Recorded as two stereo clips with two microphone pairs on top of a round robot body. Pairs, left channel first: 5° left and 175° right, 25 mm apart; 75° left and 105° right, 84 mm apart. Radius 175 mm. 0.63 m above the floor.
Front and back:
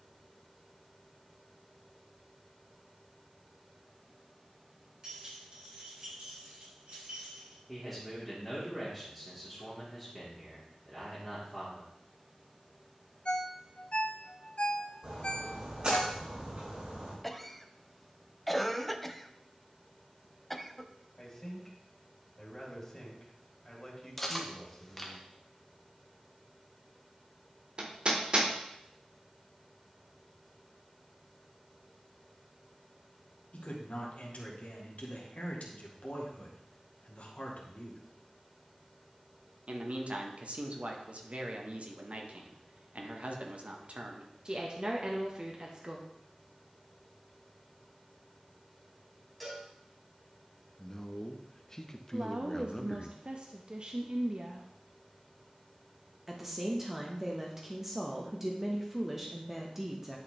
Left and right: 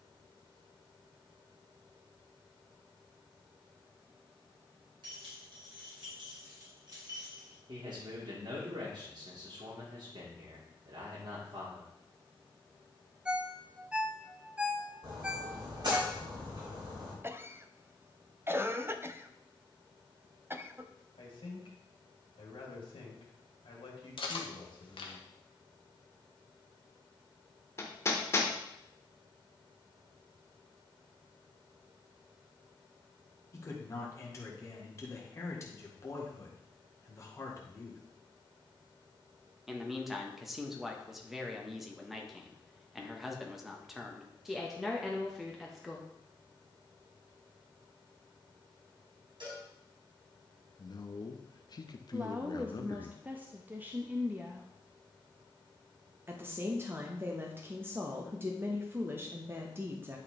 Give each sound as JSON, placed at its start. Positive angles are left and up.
{"t": 5.0, "sound": "keys jangling", "azimuth_deg": -120, "distance_m": 4.0}
{"t": 7.7, "sound": "a man speaking", "azimuth_deg": -95, "distance_m": 2.0}
{"t": 13.2, "sound": "a ringtone", "azimuth_deg": -30, "distance_m": 0.9}
{"t": 15.0, "sound": "a splash", "azimuth_deg": -130, "distance_m": 4.5}
{"t": 17.2, "sound": "a cough", "azimuth_deg": -75, "distance_m": 0.9}
{"t": 21.2, "sound": "a man speaking", "azimuth_deg": 75, "distance_m": 3.0}
{"t": 24.2, "sound": "cutlery clinking", "azimuth_deg": 85, "distance_m": 1.2}
{"t": 27.8, "sound": "hammering", "azimuth_deg": 140, "distance_m": 1.1}
{"t": 33.5, "sound": "a man speaking", "azimuth_deg": 25, "distance_m": 2.0}
{"t": 39.7, "sound": "a man speaking", "azimuth_deg": 175, "distance_m": 1.5}
{"t": 44.5, "sound": "a woman speaking", "azimuth_deg": -175, "distance_m": 1.2}
{"t": 49.4, "sound": "a cowbell", "azimuth_deg": -85, "distance_m": 3.0}
{"t": 50.8, "sound": "a man speaking", "azimuth_deg": 65, "distance_m": 1.0}
{"t": 52.1, "sound": "a woman speaking", "azimuth_deg": -155, "distance_m": 0.9}
{"t": 56.3, "sound": "a woman speaking", "azimuth_deg": -105, "distance_m": 1.2}